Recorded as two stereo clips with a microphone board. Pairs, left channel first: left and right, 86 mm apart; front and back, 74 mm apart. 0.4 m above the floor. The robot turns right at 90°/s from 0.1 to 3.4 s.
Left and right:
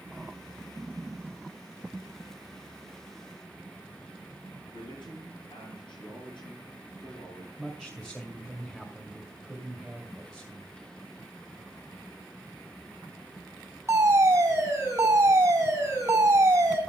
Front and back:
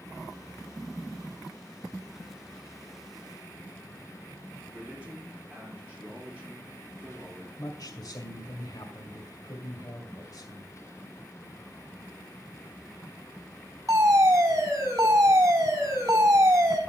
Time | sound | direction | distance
4.7 | a man speaking | 110° left | 6.5 m
7.6 | a man speaking | straight ahead | 2 m
13.9 | a fire alarm | 140° right | 4.5 m